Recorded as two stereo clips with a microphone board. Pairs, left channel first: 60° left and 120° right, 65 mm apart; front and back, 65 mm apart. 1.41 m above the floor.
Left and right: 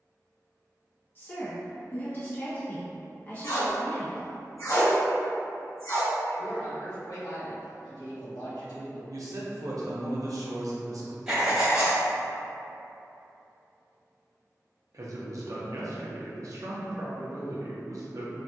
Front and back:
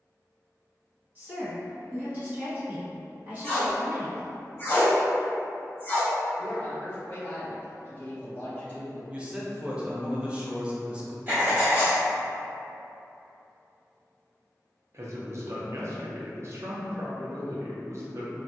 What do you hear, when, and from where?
1.1 s a woman speaking: 120° left, 1.8 m
3.4 s tape being pulled: 60° left, 1.9 m
6.4 s a man speaking: 60° left, 1.6 m
9.1 s a man speaking: 110° right, 0.6 m
11.3 s writing: 175° left, 1.3 m
14.9 s a man speaking: 145° right, 0.7 m